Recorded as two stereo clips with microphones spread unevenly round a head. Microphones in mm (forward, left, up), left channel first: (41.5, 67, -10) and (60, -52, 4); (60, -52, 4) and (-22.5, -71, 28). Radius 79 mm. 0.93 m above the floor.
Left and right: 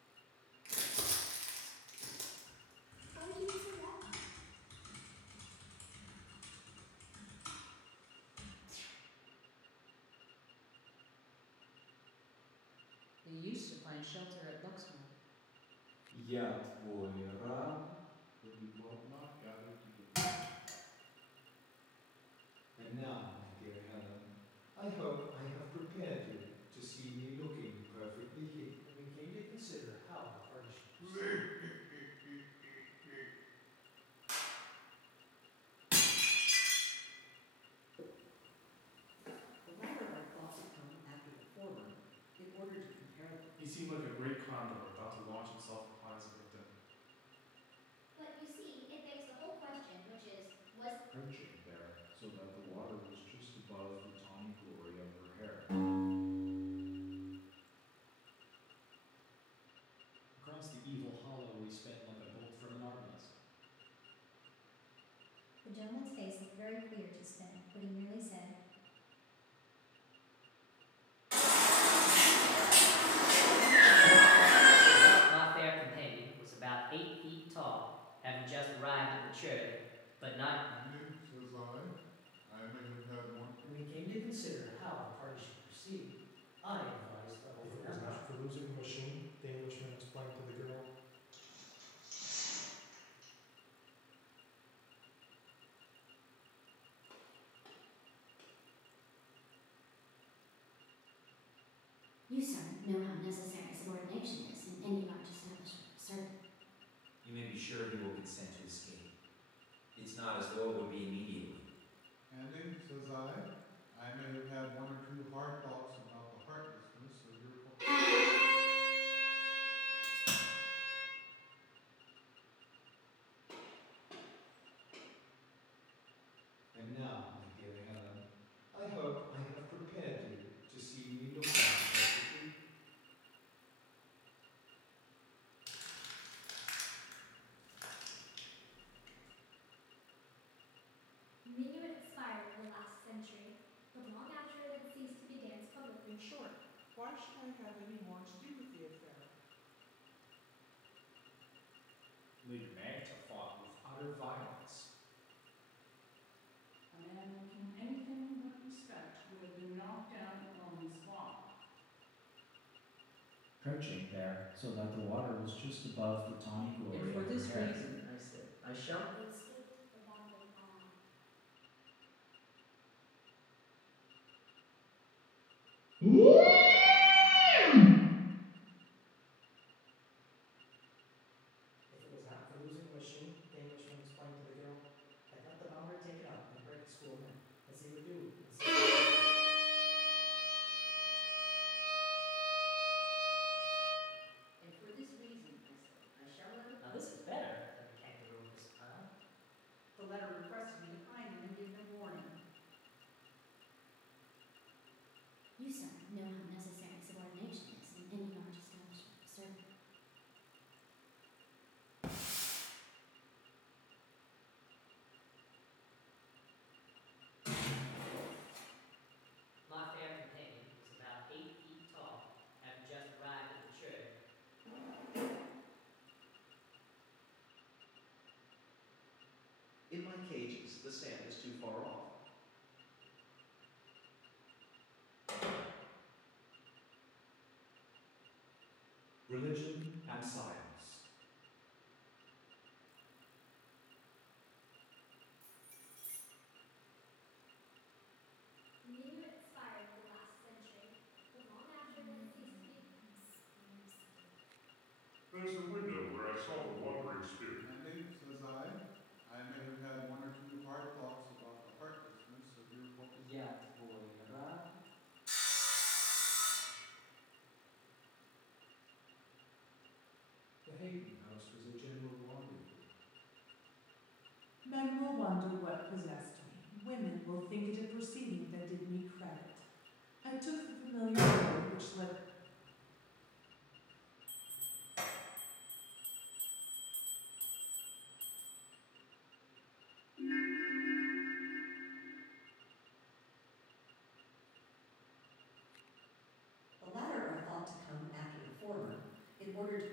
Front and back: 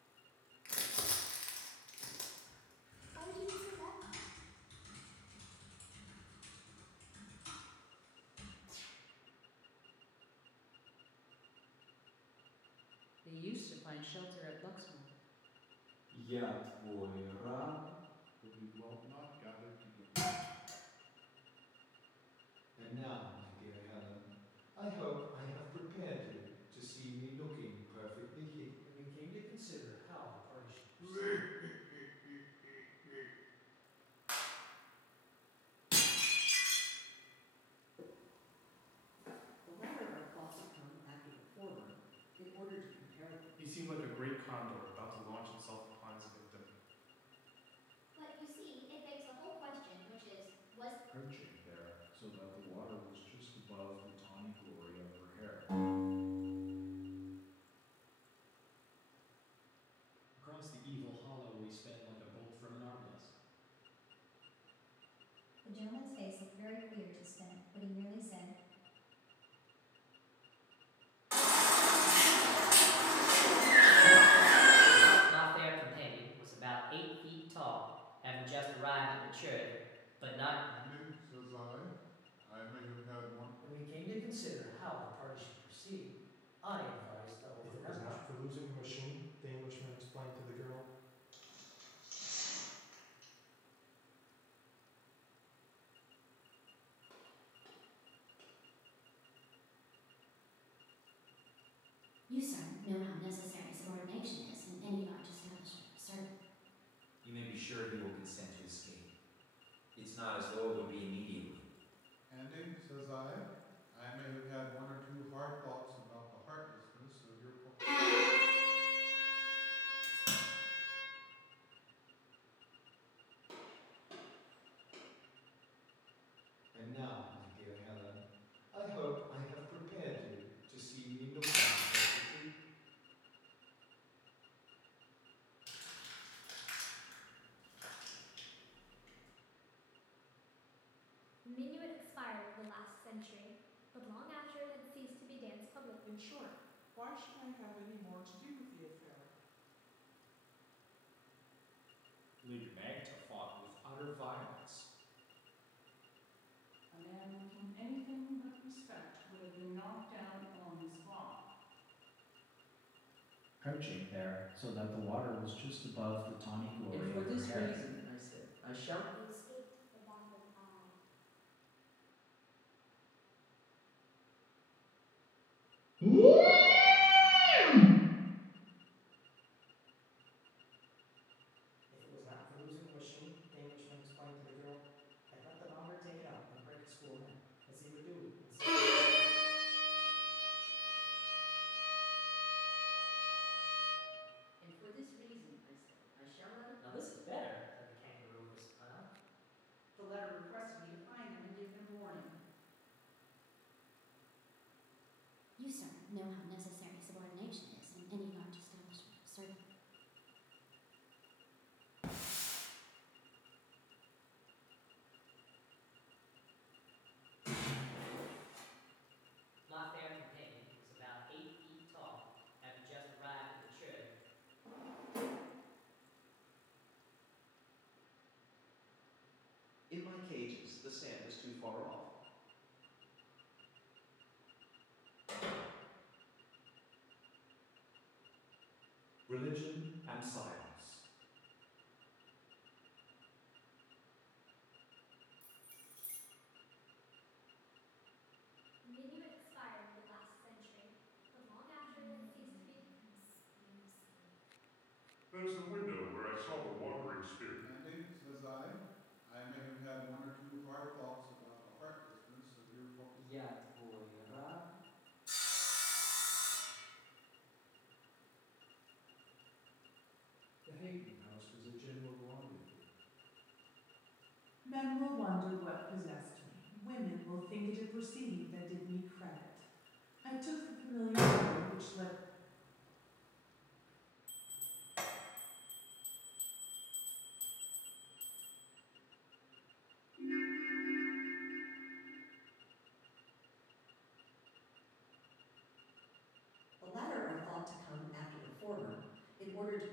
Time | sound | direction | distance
0.7 | crumpling | 50° right | 0.7 m
2.9 | typing on a keyboard | 30° left | 1.0 m
8.7 | a gunshot | 20° right | 1.5 m
13.2 | a woman speaking | 20° right | 0.5 m
16.1 | a man speaking | 50° left | 1.0 m
18.4 | a man speaking | 90° right | 0.7 m
20.1 | a thud | straight ahead | 1.0 m
22.8 | a man speaking | 175° left | 1.0 m
28.8 | a man speaking | 145° right | 1.1 m
31.0 | laughter | straight ahead | 1.2 m
34.3 | a clap | 85° right | 0.7 m
35.9 | dishes clattering | 5° right | 1.1 m
38.0 | footsteps | 165° left | 1.0 m
39.7 | a man speaking | 120° left | 0.7 m
43.6 | a man speaking | 80° right | 0.8 m
48.2 | a woman speaking | 100° right | 1.1 m
51.1 | a man speaking | 40° right | 0.9 m
55.7 | a guitar | 125° right | 1.7 m
60.4 | a man speaking | 80° left | 0.5 m
65.6 | a woman speaking | 100° left | 0.8 m
71.3 | a baby crying | 105° right | 1.0 m
75.3 | a man speaking | 175° right | 0.7 m
80.7 | a man speaking | 95° right | 0.8 m
83.6 | a man speaking | 125° right | 1.3 m
87.6 | a man speaking | 130° left | 0.6 m
91.3 | tearing paper | 95° right | 1.1 m
97.1 | a gunshot | 40° left | 0.9 m
102.3 | a woman speaking | 130° right | 1.0 m
107.2 | a man speaking | 130° right | 1.7 m
112.3 | a man speaking | 75° right | 1.2 m
117.8 | a violin | 20° right | 1.1 m
120.0 | a crack | 115° right | 1.0 m
123.5 | a gunshot | 165° right | 1.0 m
126.7 | a man speaking | 120° right | 1.2 m
131.4 | a camera shutter | 65° right | 0.6 m
135.7 | crumpling | 45° left | 1.2 m
141.4 | a woman speaking | 85° right | 0.5 m
146.1 | a woman speaking | 135° right | 0.8 m
152.4 | a man speaking | 155° right | 0.6 m
156.9 | a woman speaking | 120° right | 1.6 m
163.6 | a man speaking | 85° right | 1.2 m
166.9 | a woman speaking | 145° right | 0.9 m
169.1 | a woman speaking | 30° right | 1.3 m
176.0 | a scream | 60° right | 1.2 m
181.9 | a man speaking | 175° left | 0.9 m
188.6 | a violin | 25° right | 1.1 m
194.6 | a woman speaking | 160° right | 1.2 m
196.8 | a man speaking | 40° left | 1.2 m
200.0 | a woman speaking | 170° left | 1.1 m
205.6 | a woman speaking | 125° right | 0.5 m
212.0 | a hiss | 60° right | 0.8 m
217.4 | a splash | 85° left | 0.8 m
219.7 | a man speaking | 160° left | 0.8 m
224.7 | a drawer | 125° right | 0.7 m
229.9 | a man speaking | 150° right | 1.3 m
235.3 | a door slam | 30° left | 0.9 m
239.3 | a man speaking | 90° right | 1.2 m
245.4 | keys jangling | 95° right | 0.7 m
248.8 | a woman speaking | 165° left | 1.3 m
251.8 | whispering | 45° left | 0.8 m
255.3 | a man speaking | 30° right | 1.1 m
257.6 | a man speaking | 35° left | 0.6 m
263.1 | a man speaking | 20° right | 1.4 m
265.3 | sawing | 10° left | 0.7 m
270.7 | a man speaking | 60° left | 0.7 m
274.6 | a woman speaking | 90° left | 0.5 m
281.1 | a door slam | 90° right | 0.9 m
284.3 | a bell | straight ahead | 1.3 m
290.2 | a ringtone | 25° left | 1.1 m
296.8 | a man speaking | 25° right | 1.3 m